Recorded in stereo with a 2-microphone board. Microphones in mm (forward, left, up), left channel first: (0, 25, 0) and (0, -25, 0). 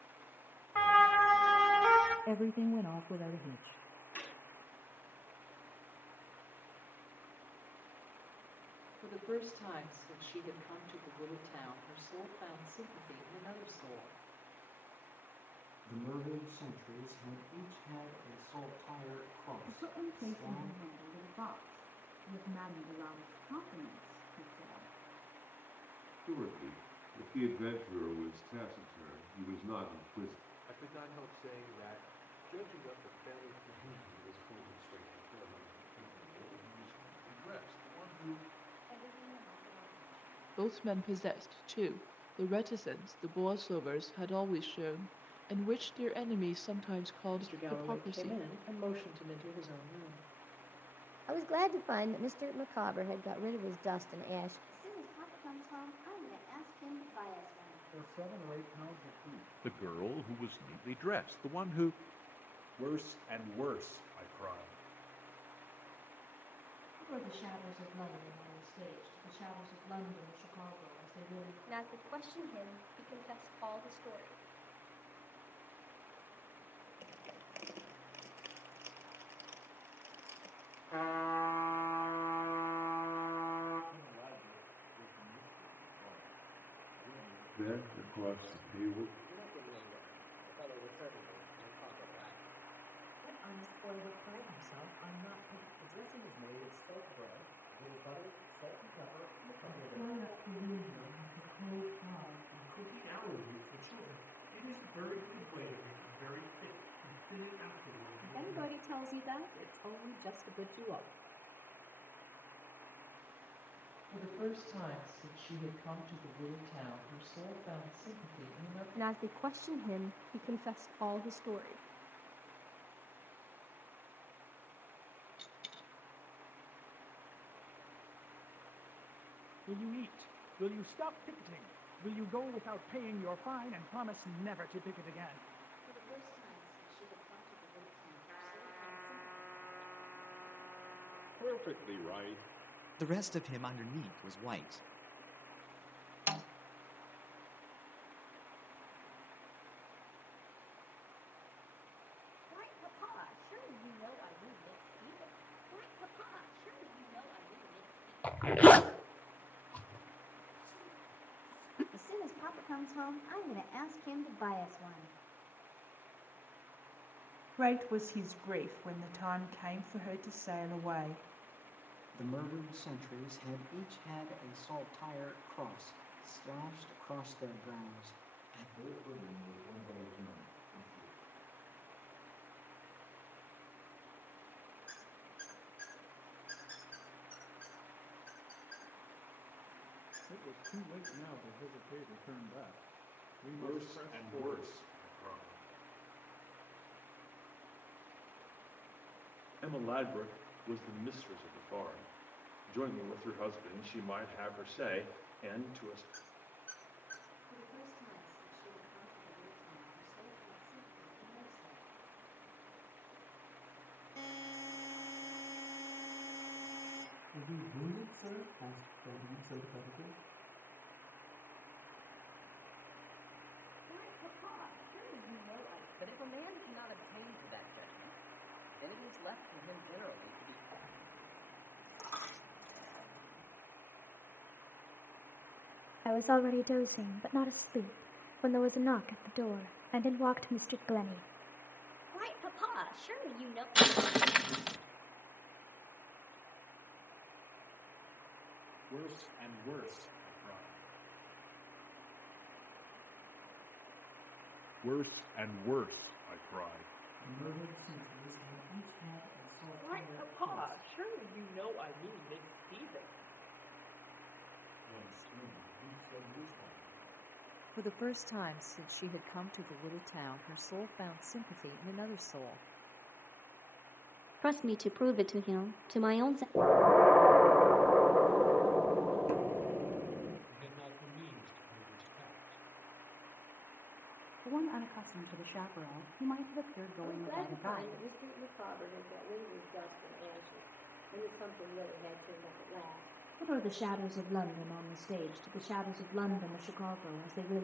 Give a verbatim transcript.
Everything went off without a hitch. For the first time since she had come to the little town, her soul found sympathy in another soul. The murdered sentries had each had a saltire cross. He put one place in his hand a little box, with Madame de Lama's compliments, he said. Dorothy, if the adventurer was taciturn, he was not in prison. I could not help saying that, judging up the family tradition of this moving straight before him, he was addressed, one who... Both men possessed, too, the reticence the Borlsovers had always shown, and which their enemies sometimes called Mister hypocrisy. Came in and motioned him into his own room. I was glad to find that Mister Micawber had got rid of his dust and ash. As soon as Papa comes home, I'm going to ask him to buy us one. They're seven or eight pounds apiece. The girl who was neatly dressed, the one who... Worse and worse, I cried. What were the shadows of London on the stage to the shadows of London or Chicago as they really... Not to question him, he confessed all the story. Then, across the table. That honest boy would pride himself on not putting the dressing is made of soaked bread, with butter, salt and pepper, and a couple of going up the window with a cold fog and cooking allergies for children. It is a very good way to make it very thick and thin it afterward. If anybody tells you that, it's only just to put you up. For the first time since she had come to the little town, her soul found sympathy in another. And as they questioned him, he confessed all the story. Will you eat? Will you stop picketing? Will you go without paying your fine and promise never to picket again? For the first time since she had come to the little town, her soul found sympathy. Perfectly right. The rest of him underneath was white. Why, Papa, surely you know I mean Miss Stephen. Why, Papa, surely you know I mean Miss Stephen. As soon as Papa comes home, I'm going to ask him to buy us one. Great was his grief when the time came for her to sail away. The murdered sentries had each had a saltire cross slashed across their brows. Their prison was one day done. It was too late now to hesitate or turn back. We must worse press and forward. Worse, I cried. Emma Ladbruk was the mistress of the farm. Jointly with her husband, she might have her say, and to us. For the first time since she had come to the little town, her soul found sympathy in another soul. Is he wounded, sir? Asked Freddie sympathetically. Why, Papa, surely you know I... But if a man cannot obtain to that judgment, then it is left for him generally to be... I was already dozing, but not asleep, when there was a knock at the door, and in walked Mister Glennie. Why, Papa, surely you know... Worse and worse, I cried. Worse and worse, I cried. The murdered sentries had each had a saltire. Why, Papa, surely you know I mean Miss Stephen. For the first time since she had come to the little town, her soul found sympathy in another soul. Trust me to prove it to him, to my own sa- Had not the means to prove his fact. For one unaccustomed to the chaparral, he might have appeared going without a guide. Mister Micawber had got rid of his dust and ashes, and his something really had turned up at last. What are the shadows of London on the stage to the shadows of London or Chicago as they really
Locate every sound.
0.8 s a siren: 25° left (ahead or behind), 3 m; by 2.2 s 20° right (ahead or behind), 2.5 m
2.3 s a woman speaking: 40° left (ahead or behind), 0.8 m
4.2 s a clap: 30° left (ahead or behind), 7 m
9.0 s a woman speaking: 40° left (ahead or behind), 3 m
15.8 s a man speaking: 50° left (ahead or behind), 8.5 m
19.7 s a woman speaking: 30° right (ahead or behind), 2 m
26.3 s a man speaking: 25° right (ahead or behind), 2.5 m
30.7 s a man speaking: 50° left (ahead or behind), 2.5 m
33.7 s a man speaking: 35° left (ahead or behind), 3.5 m
36.0 s a man speaking: 5° left (ahead or behind), 4.5 m
38.9 s a woman speaking: 10° left (ahead or behind), 5 m
40.6 s a woman speaking: 5° left (ahead or behind), 0.6 m
47.3 s a woman speaking: centre (ahead or behind), 2.5 m
51.3 s a woman speaking: 60° right (ahead or behind), 0.5 m
54.7 s a woman speaking: 15° left (ahead or behind), 4 m
57.9 s a man speaking: 45° right (ahead or behind), 1.4 m
59.6 s a man speaking: 50° left (ahead or behind), 0.5 m
62.8 s a man speaking: 50° right (ahead or behind), 1.3 m
67.0 s a woman speaking: 25° left (ahead or behind), 6.5 m
71.7 s a woman speaking: 25° right (ahead or behind), 2.0 m
77.0 s crushing: 55° right (ahead or behind), 1.3 m
80.9 s a trumpet: 85° left, 5 m
83.9 s a man speaking: 50° left (ahead or behind), 8 m
87.6 s a man speaking: 40° left (ahead or behind), 1.7 m
89.2 s a man speaking: 35° left (ahead or behind), 3 m
93.2 s a woman speaking: centre (ahead or behind), 5.5 m
95.8 s a man speaking: 90° left, 4.5 m
99.7 s a woman speaking: 35° left (ahead or behind), 8 m
102.5 s a man speaking: 70° left (ahead or behind), 8 m
108.2 s a woman speaking: 45° right (ahead or behind), 1.1 m
114.1 s a woman speaking: 45° left (ahead or behind), 4.5 m
119.0 s a woman speaking: 70° right (ahead or behind), 0.6 m
125.4 s a dropped coin: 20° right (ahead or behind), 0.9 m
129.7 s a woman speaking: 35° right (ahead or behind), 0.7 m
135.9 s a woman speaking: 15° left (ahead or behind), 4 m
138.3 s a trumpet: 20° left (ahead or behind), 6.5 m
141.4 s a man speaking: 25° left (ahead or behind), 1.7 m
143.0 s a man speaking: centre (ahead or behind), 0.6 m
146.3 s a snare drum: 45° right (ahead or behind), 0.5 m
152.5 s a woman speaking: 80° left, 2.5 m
155.7 s a woman speaking: 5° left (ahead or behind), 3.5 m
158.2 s a zipper: 30° left (ahead or behind), 0.7 m
161.9 s a woman speaking: 45° left (ahead or behind), 1.6 m
167.6 s a woman speaking: 55° right (ahead or behind), 1.4 m
172.1 s a man speaking: 20° left (ahead or behind), 1.9 m
178.8 s a man speaking: 75° left (ahead or behind), 8.5 m
184.9 s a squeak: 25° left (ahead or behind), 5.5 m
190.3 s a man speaking: 55° left (ahead or behind), 1.5 m
193.6 s a man speaking: 15° left (ahead or behind), 3 m
199.6 s a man speaking: 25° left (ahead or behind), 3 m
206.1 s a squeak: 45° left (ahead or behind), 2 m
207.5 s a woman speaking: 70° left (ahead or behind), 9.5 m
214.2 s a buzzer: 75° left (ahead or behind), 1.6 m
217.3 s a man speaking: 50° left (ahead or behind), 8.5 m
223.9 s a woman speaking: 55° left (ahead or behind), 3 m
226.0 s a man speaking: 60° left (ahead or behind), 2.0 m
230.7 s a dropped coin: 55° left (ahead or behind), 8 m
236.1 s a woman speaking: 40° left (ahead or behind), 0.6 m
242.1 s a woman speaking: 5° left (ahead or behind), 1.8 m
243.8 s an explosion: 15° right (ahead or behind), 1.0 m
248.9 s a man speaking: 10° left (ahead or behind), 2 m
254.8 s a man speaking: 40° left (ahead or behind), 0.8 m
257.2 s a man speaking: 45° left (ahead or behind), 9 m
259.8 s a woman speaking: 25° left (ahead or behind), 2.5 m
264.9 s a man speaking: 85° left, 7.5 m
267.8 s a woman speaking: 65° left (ahead or behind), 0.5 m
274.4 s a woman speaking: 20° right (ahead or behind), 0.7 m
276.6 s an explosion: 20° left (ahead or behind), 1.8 m
280.5 s a man speaking: 5° left (ahead or behind), 5.5 m
284.4 s a woman speaking: 45° left (ahead or behind), 1.7 m
287.0 s a woman speaking: 30° left (ahead or behind), 3 m
293.4 s a woman speaking: 10° right (ahead or behind), 1.2 m